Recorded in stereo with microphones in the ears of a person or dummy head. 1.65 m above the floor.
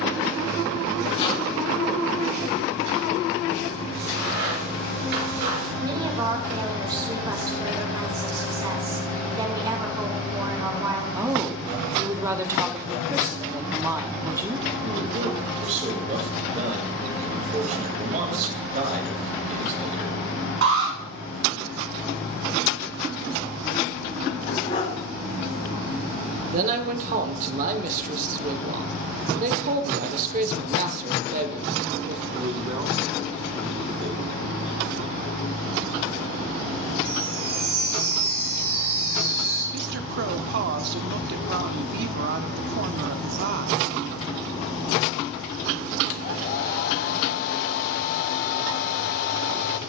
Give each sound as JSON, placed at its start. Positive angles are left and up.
{"t": 1.2, "sound": "a microwave", "side_deg": 35, "distance_m": 4.5}
{"t": 4.0, "sound": "a crack", "side_deg": -70, "distance_m": 5.5}
{"t": 5.8, "sound": "a woman speaking", "side_deg": -25, "distance_m": 2.0}
{"t": 11.2, "sound": "a woman speaking", "side_deg": -20, "distance_m": 1.1}
{"t": 14.8, "sound": "a man speaking", "side_deg": -45, "distance_m": 2.0}
{"t": 20.6, "sound": "an alarm", "side_deg": -75, "distance_m": 3.5}
{"t": 24.4, "sound": "a dog barking", "side_deg": 40, "distance_m": 4.5}
{"t": 26.5, "sound": "a man speaking", "side_deg": -45, "distance_m": 1.0}
{"t": 32.3, "sound": "a man speaking", "side_deg": -35, "distance_m": 1.4}
{"t": 37.0, "sound": "a chime", "side_deg": -40, "distance_m": 1.5}
{"t": 39.7, "sound": "a woman speaking", "side_deg": -65, "distance_m": 0.6}
{"t": 46.1, "sound": "a hair dryer", "side_deg": 55, "distance_m": 0.6}